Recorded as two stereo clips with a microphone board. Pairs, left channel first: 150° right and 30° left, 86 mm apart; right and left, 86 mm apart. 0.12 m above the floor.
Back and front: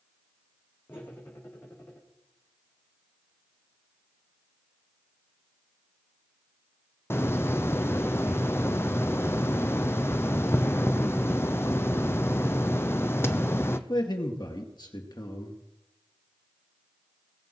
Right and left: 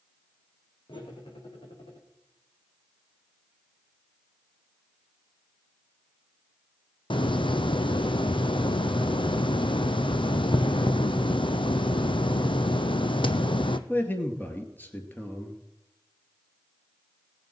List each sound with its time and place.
0.9 s cutlery clinking: 85° right, 4 m
7.1 s a hiss: 85° right, 0.8 m
13.9 s a man speaking: 155° right, 2.5 m